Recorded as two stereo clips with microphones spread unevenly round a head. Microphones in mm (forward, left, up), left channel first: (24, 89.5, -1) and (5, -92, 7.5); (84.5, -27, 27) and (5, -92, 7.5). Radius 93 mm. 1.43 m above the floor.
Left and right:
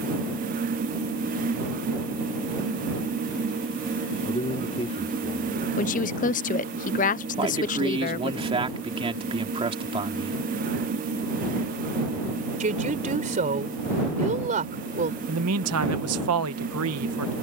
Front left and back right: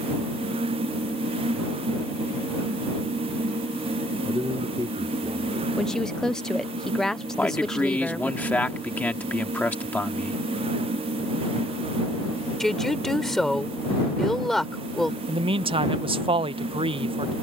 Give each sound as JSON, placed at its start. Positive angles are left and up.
{"t": 4.2, "sound": "a man speaking", "azimuth_deg": 145}
{"t": 5.8, "sound": "a woman speaking", "azimuth_deg": 130}
{"t": 7.4, "sound": "a man speaking", "azimuth_deg": -35}
{"t": 12.6, "sound": "a woman speaking", "azimuth_deg": -45}
{"t": 15.3, "sound": "a man speaking", "azimuth_deg": -110}